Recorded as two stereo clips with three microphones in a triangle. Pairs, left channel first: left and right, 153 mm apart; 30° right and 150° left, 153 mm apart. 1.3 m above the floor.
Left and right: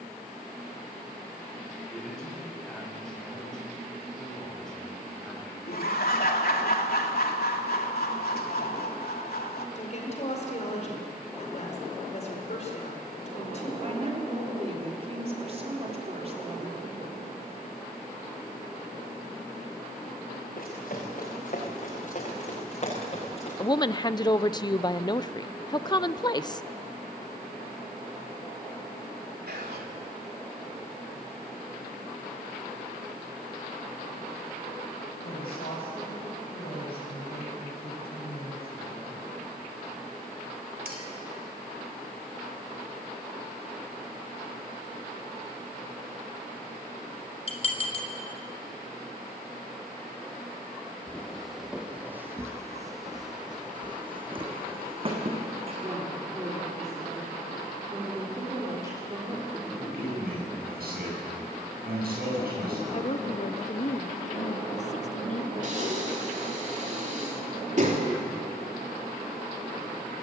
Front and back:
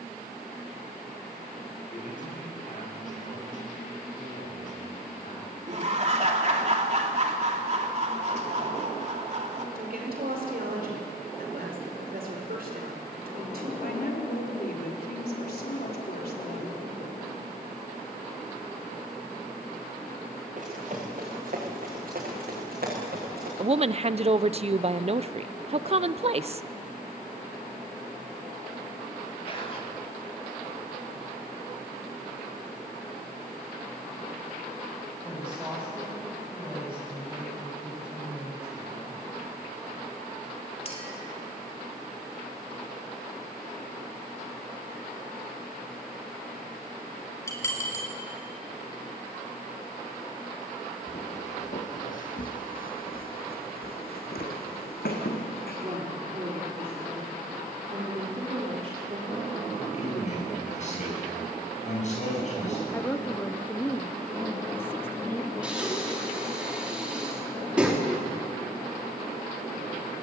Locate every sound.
1.9 s a man speaking: 5° left, 9.5 m
5.7 s laughter: 105° left, 3 m
9.8 s a woman speaking: 135° left, 5 m
13.8 s a woman speaking: 40° right, 4.5 m
20.6 s running footsteps: 115° left, 7 m; by 23.5 s 140° left, 7 m
23.6 s a woman speaking: 135° left, 0.6 m
29.5 s whispering: 85° right, 4 m
35.2 s a woman speaking: 65° left, 9.5 m
40.9 s a clink: 80° right, 4 m
47.5 s dishes clattering: 40° left, 3.5 m
51.1 s footsteps: 10° left, 2 m; by 55.7 s 40° right, 5 m
55.8 s a woman speaking: 160° right, 3 m
59.7 s a man speaking: 75° right, 9.5 m
62.9 s a woman speaking: 45° left, 1.3 m
65.6 s breathing: 125° right, 3.5 m